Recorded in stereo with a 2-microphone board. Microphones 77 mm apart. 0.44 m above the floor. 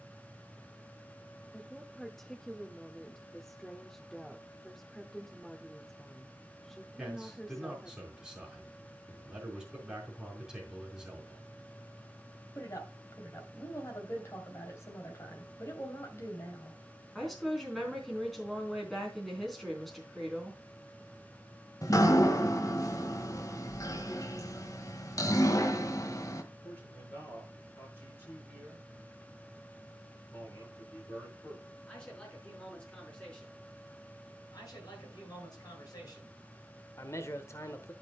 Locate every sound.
1.5 s a woman speaking: 5° left (ahead or behind), 1.0 m
7.0 s a man speaking: 5° right (ahead or behind), 3.5 m
12.6 s a woman speaking: 40° left (ahead or behind), 2.5 m
17.1 s a woman speaking: 5° left (ahead or behind), 3.5 m
21.8 s dripping: 50° left (ahead or behind), 1.2 m
26.6 s a man speaking: 30° left (ahead or behind), 8 m
31.8 s a man speaking: 15° left (ahead or behind), 4.5 m
34.5 s a man speaking: 55° left (ahead or behind), 7 m
37.0 s a man speaking: 40° left (ahead or behind), 1.3 m